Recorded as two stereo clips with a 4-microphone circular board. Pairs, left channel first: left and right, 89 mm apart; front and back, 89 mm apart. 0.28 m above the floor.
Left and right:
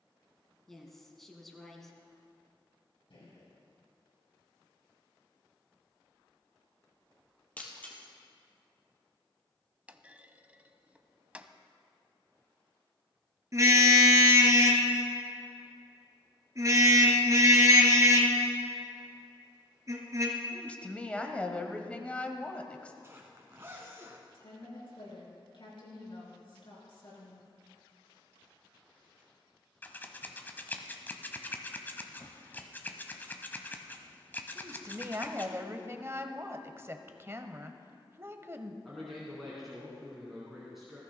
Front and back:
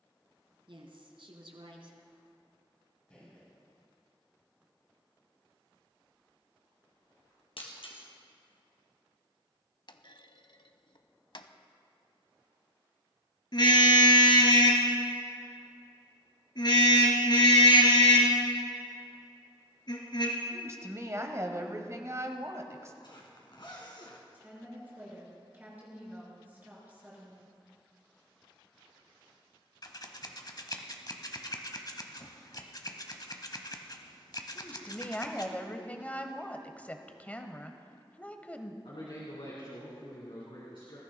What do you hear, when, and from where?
0.7 s a woman speaking: 175° left, 2 m
3.1 s a gunshot: 80° left, 6.5 m
7.6 s breaking glass: 15° left, 2.5 m
9.9 s a clunk: 15° right, 0.7 m
13.5 s a car horn: 35° right, 2 m
20.5 s a woman speaking: 155° left, 1.3 m
23.0 s a zipper: 30° right, 2 m
24.3 s a woman speaking: 110° left, 5 m
29.8 s scissors: 25° left, 1.0 m
34.5 s a woman speaking: 60° right, 1.0 m
38.9 s a man speaking: straight ahead, 3.5 m